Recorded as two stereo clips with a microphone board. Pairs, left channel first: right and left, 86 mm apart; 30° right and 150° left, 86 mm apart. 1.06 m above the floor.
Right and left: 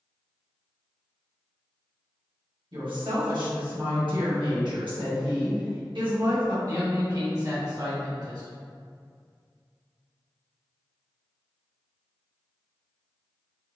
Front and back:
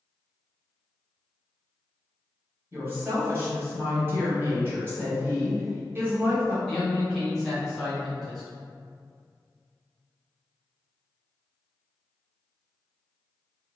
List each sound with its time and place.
2.7 s a woman speaking: 90° left, 1.3 m
6.7 s a man speaking: 60° left, 1.5 m